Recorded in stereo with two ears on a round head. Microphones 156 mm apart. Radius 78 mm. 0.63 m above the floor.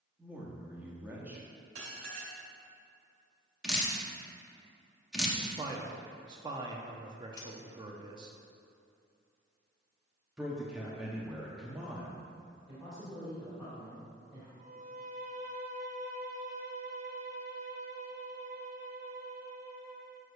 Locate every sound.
0.2 s a man speaking: 10° right (ahead or behind), 1.3 m
1.8 s dishes clattering: 70° right (ahead or behind), 1.8 m
3.6 s dripping: 5° right (ahead or behind), 1.2 m
5.4 s a man speaking: 25° right (ahead or behind), 0.6 m
7.4 s keys jangling: 45° left (ahead or behind), 1.2 m
10.4 s a man speaking: 5° right (ahead or behind), 0.8 m
12.7 s a man speaking: centre (ahead or behind), 2.5 m
14.6 s a violin: 40° right (ahead or behind), 0.8 m